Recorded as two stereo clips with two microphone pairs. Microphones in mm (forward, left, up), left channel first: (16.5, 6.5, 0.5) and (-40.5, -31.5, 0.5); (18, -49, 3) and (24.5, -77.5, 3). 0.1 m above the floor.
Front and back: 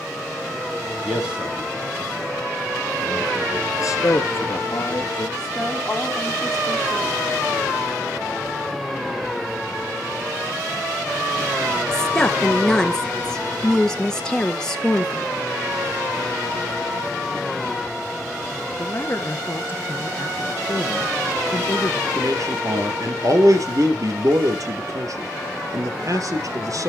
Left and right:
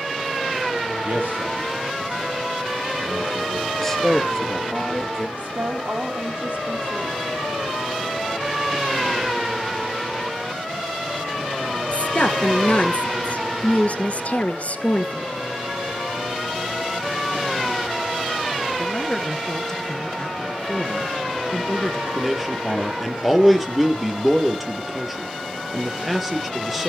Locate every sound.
1.0 s a man speaking: 70° right, 6 m
3.8 s a man speaking: 25° left, 2.0 m
5.4 s a woman speaking: 50° right, 6.5 m
11.9 s a woman speaking: 110° left, 1.8 m
18.8 s a man speaking: 45° left, 1.6 m
22.1 s a man speaking: 160° right, 2.5 m